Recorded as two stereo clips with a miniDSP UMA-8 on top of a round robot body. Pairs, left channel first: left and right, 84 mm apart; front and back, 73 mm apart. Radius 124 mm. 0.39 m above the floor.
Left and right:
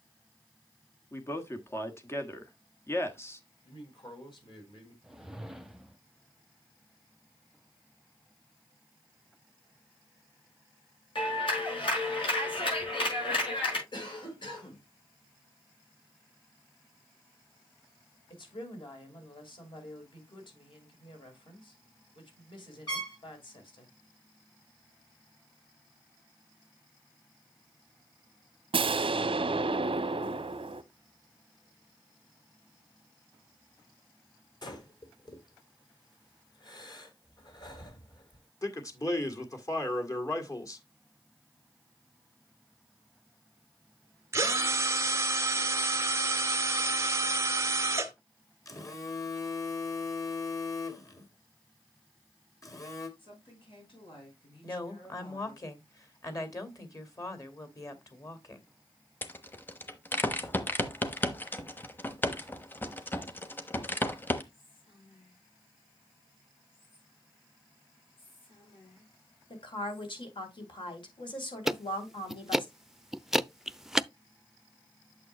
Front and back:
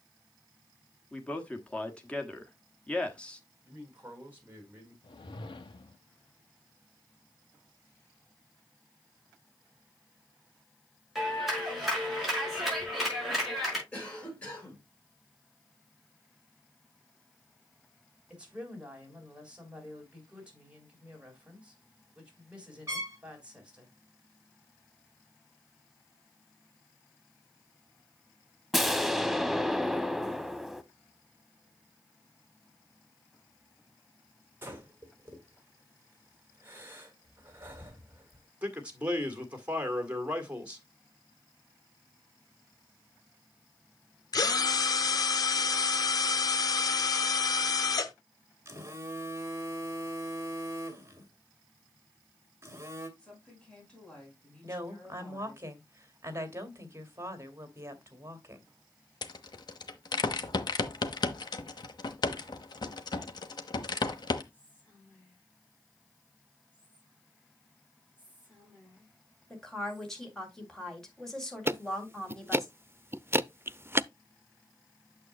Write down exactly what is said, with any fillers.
We both replied together, yes. You mean Carlos may have made him? It's rumored I am unless somebody would be good to me and give me a reference, which misses in it, bad sister. Thickets blaze with the fire of their rifles. Something came to life. No, I'm walking, and I don't think your father will be up to walking. The car which he occupied was a sort of long omnibus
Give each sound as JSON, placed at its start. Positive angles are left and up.
{"t": 1.1, "sound": "a man speaking", "azimuth_deg": 65, "distance_m": 1.5}
{"t": 3.6, "sound": "a man speaking", "azimuth_deg": 115, "distance_m": 4.5}
{"t": 5.0, "sound": "a whoosh", "azimuth_deg": -5, "distance_m": 0.8}
{"t": 11.2, "sound": "a clap", "azimuth_deg": 90, "distance_m": 6.0}
{"t": 13.9, "sound": "a cough", "azimuth_deg": 70, "distance_m": 4.0}
{"t": 18.3, "sound": "a woman speaking", "azimuth_deg": 105, "distance_m": 4.0}
{"t": 22.9, "sound": "a trumpet", "azimuth_deg": 125, "distance_m": 5.0}
{"t": 28.7, "sound": "an explosion", "azimuth_deg": -90, "distance_m": 0.7}
{"t": 34.6, "sound": "breathing", "azimuth_deg": 120, "distance_m": 2.5}
{"t": 38.6, "sound": "a man speaking", "azimuth_deg": 115, "distance_m": 2.0}
{"t": 44.3, "sound": "a drill", "azimuth_deg": -35, "distance_m": 1.1}
{"t": 48.6, "sound": "a phone buzzing", "azimuth_deg": 135, "distance_m": 2.0}
{"t": 53.2, "sound": "a woman speaking", "azimuth_deg": 75, "distance_m": 5.5}
{"t": 54.6, "sound": "a woman speaking", "azimuth_deg": 130, "distance_m": 2.0}
{"t": 59.2, "sound": "a rattle", "azimuth_deg": 25, "distance_m": 1.0}
{"t": 64.5, "sound": "whispering", "azimuth_deg": 105, "distance_m": 7.5}
{"t": 69.5, "sound": "a woman speaking", "azimuth_deg": 80, "distance_m": 3.0}
{"t": 71.7, "sound": "ticking", "azimuth_deg": -170, "distance_m": 0.6}